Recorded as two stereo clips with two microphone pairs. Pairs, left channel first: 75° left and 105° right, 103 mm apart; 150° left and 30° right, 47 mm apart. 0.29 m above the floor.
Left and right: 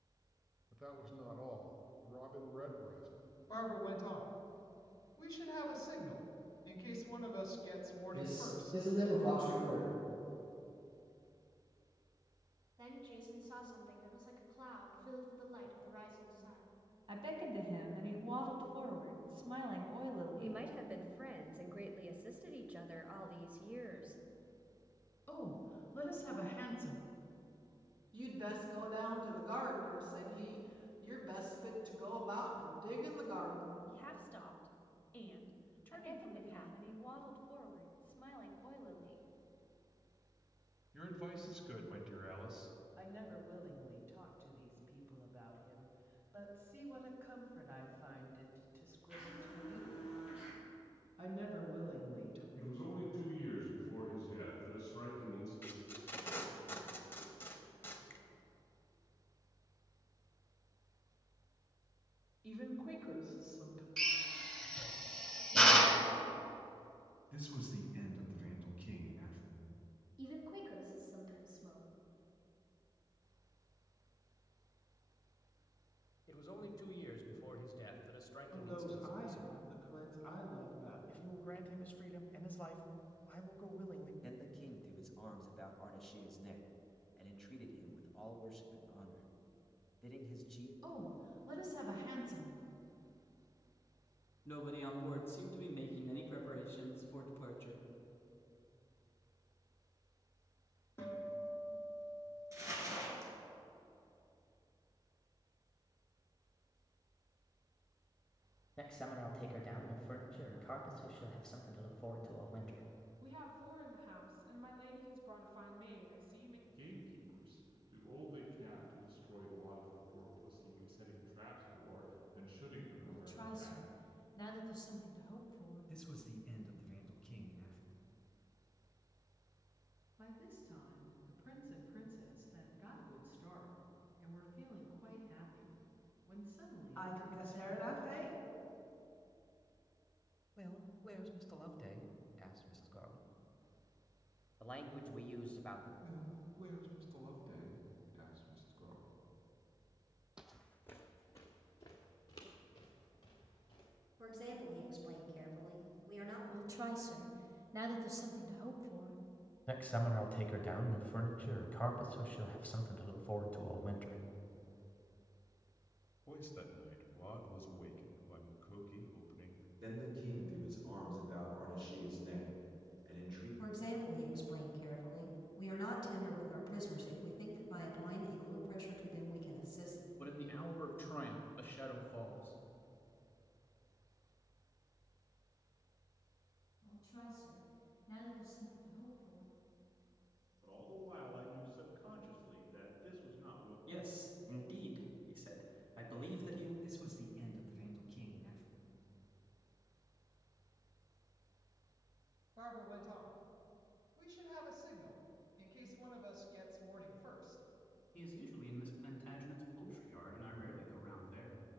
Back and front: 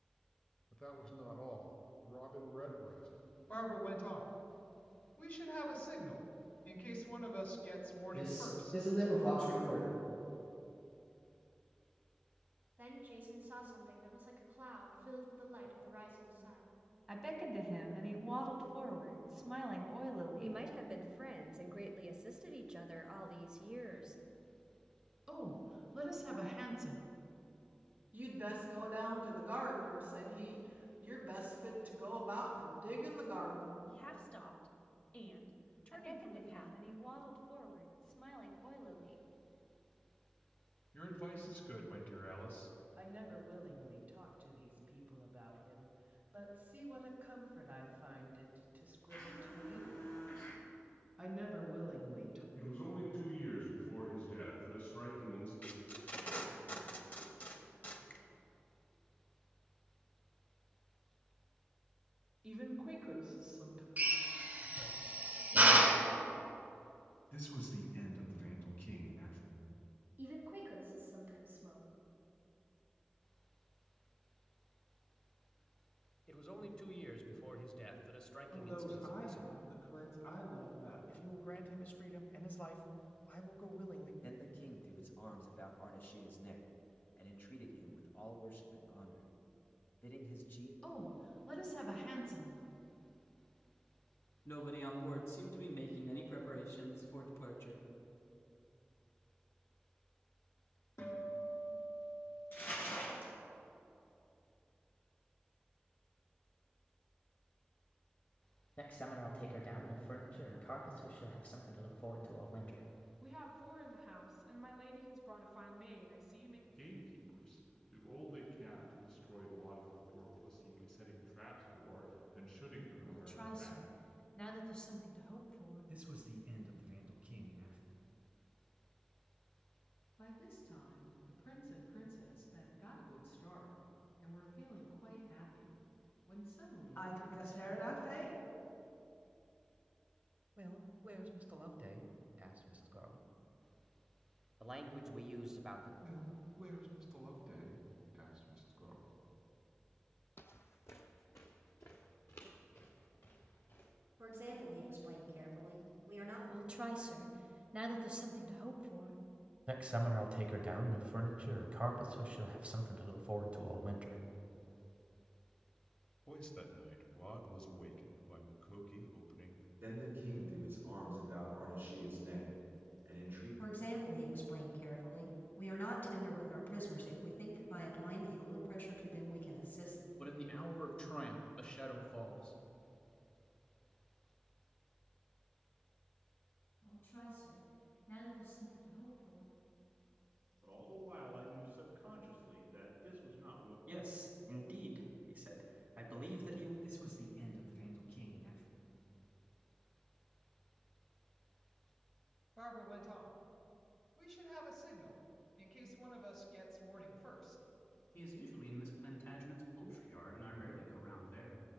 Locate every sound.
0.7 s a man speaking: straight behind, 0.9 m
3.5 s a woman speaking: 120° left, 2.0 m
8.1 s a man speaking: 140° right, 3.5 m
12.8 s a woman speaking: 75° right, 2.5 m
17.1 s a woman speaking: 115° right, 1.6 m
20.4 s a woman speaking: 65° right, 0.9 m
25.3 s a woman speaking: 35° left, 1.6 m
28.1 s a woman speaking: 80° right, 2.5 m
33.9 s a woman speaking: 130° left, 1.2 m
35.9 s a woman speaking: 115° left, 1.2 m
40.9 s a man speaking: 170° left, 1.8 m
43.0 s a woman speaking: 60° right, 1.9 m
49.1 s a blender: 170° left, 4 m
51.2 s a woman speaking: 110° right, 2.5 m
52.5 s a man speaking: 120° left, 2 m
55.6 s tape being pulled: 130° left, 0.9 m
58.1 s a finger snap: 125° left, 1.1 m
62.4 s a woman speaking: 45° right, 1.4 m
64.0 s a drill: 10° right, 1.6 m
67.3 s a man speaking: straight behind, 2.5 m
70.2 s a woman speaking: 70° right, 1.8 m
76.3 s a man speaking: 90° left, 1.1 m
78.5 s a woman speaking: 155° left, 2.5 m
81.1 s a man speaking: 140° left, 1.2 m
84.2 s a man speaking: 160° left, 1.5 m
90.8 s a woman speaking: 145° right, 2.5 m
94.5 s a man speaking: 140° left, 2.5 m
101.0 s a guitar: 145° left, 4 m
102.5 s crumpling: 165° right, 1.9 m
108.8 s a man speaking: 150° left, 1.0 m
113.2 s a woman speaking: 115° right, 2 m
116.7 s a man speaking: 135° right, 3 m
123.0 s a woman speaking: 95° left, 1.9 m
125.9 s a man speaking: 10° right, 1.8 m
130.2 s a woman speaking: straight behind, 3.5 m
136.9 s a woman speaking: 145° left, 3 m
140.6 s a man speaking: 15° right, 1.1 m
144.6 s a man speaking: 25° left, 0.9 m
146.0 s a man speaking: 110° right, 2.5 m
150.4 s footsteps: 175° left, 0.5 m; by 153.9 s 120° left, 3 m
154.2 s a woman speaking: 65° right, 3 m
156.5 s a woman speaking: 80° right, 1.2 m
159.7 s a man speaking: 5° left, 1.2 m
166.3 s a man speaking: 115° left, 1.2 m
169.8 s a man speaking: 75° right, 4 m
173.6 s a woman speaking: 120° left, 3 m
180.2 s a man speaking: 115° left, 0.9 m
186.8 s a woman speaking: 120° left, 3.5 m
190.6 s a man speaking: 80° right, 2.5 m
193.9 s a man speaking: 90° right, 2.5 m
196.8 s a man speaking: 165° left, 2 m
202.6 s a woman speaking: 130° right, 1.9 m
208.1 s a man speaking: 145° left, 3 m